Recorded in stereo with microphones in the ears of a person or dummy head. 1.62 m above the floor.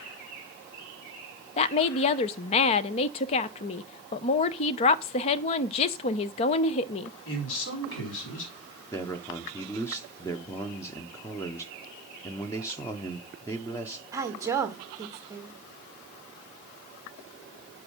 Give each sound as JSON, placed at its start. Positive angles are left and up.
{"t": 1.6, "sound": "a woman speaking", "side_deg": 30, "distance_m": 0.6}
{"t": 7.3, "sound": "a man speaking", "side_deg": 70, "distance_m": 5.0}
{"t": 8.9, "sound": "a man speaking", "side_deg": 15, "distance_m": 1.0}
{"t": 14.1, "sound": "a woman speaking", "side_deg": -15, "distance_m": 1.9}